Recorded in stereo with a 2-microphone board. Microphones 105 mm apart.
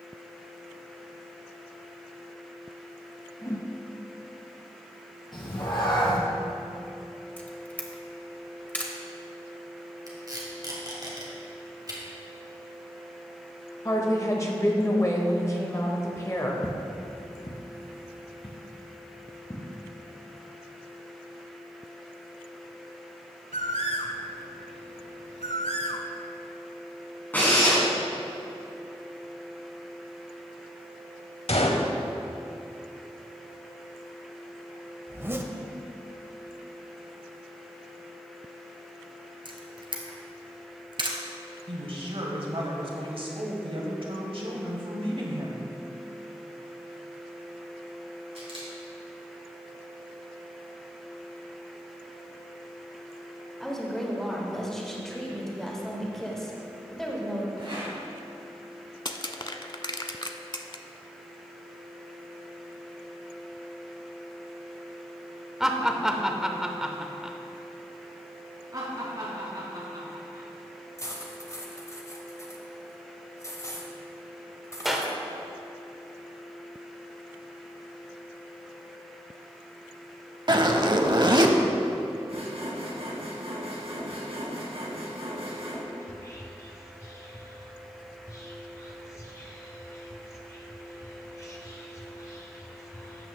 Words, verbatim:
Hardly had you ridden away when you came out of the pear. He was sure his mother was going to scold the other turtle children for leaving him. I was in great alarm lest she should treat me to that slumpy kiss, but there was no...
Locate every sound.
3.4 s a whoosh: 35° left (ahead or behind), 0.9 m
5.3 s a cat meowing: 45° left (ahead or behind), 2 m
7.4 s a camera shutter: 15° left (ahead or behind), 1.0 m
10.1 s tape being pulled: 40° right (ahead or behind), 1.9 m
13.8 s a woman speaking: 30° left (ahead or behind), 1.3 m
16.6 s footsteps: 45° left (ahead or behind), 1.3 m; by 19.7 s 35° left (ahead or behind), 2 m
23.5 s a bird: 80° left, 0.8 m
27.3 s a drill: 15° left (ahead or behind), 3 m
31.5 s a gunshot: 70° left (ahead or behind), 0.8 m
35.1 s a zipper: 20° right (ahead or behind), 0.7 m
39.5 s a camera shutter: 50° right (ahead or behind), 1.2 m
41.7 s a woman speaking: 60° right (ahead or behind), 1.8 m
48.4 s a camera shutter: 60° right (ahead or behind), 2.5 m
53.6 s a woman speaking: 5° left (ahead or behind), 1.6 m
57.6 s a rattle: 50° right (ahead or behind), 3.5 m
59.0 s crushing: 45° left (ahead or behind), 0.5 m
65.6 s laughter: 5° right (ahead or behind), 0.9 m
68.7 s laughter: 35° right (ahead or behind), 3 m
71.0 s cutlery clinking: 30° left (ahead or behind), 1.1 m
74.8 s a clap: centre (ahead or behind), 1.0 m
80.5 s a zipper: 45° right (ahead or behind), 0.7 m
82.3 s sawing: 75° right (ahead or behind), 3 m
86.0 s whispering: 30° left (ahead or behind), 1.4 m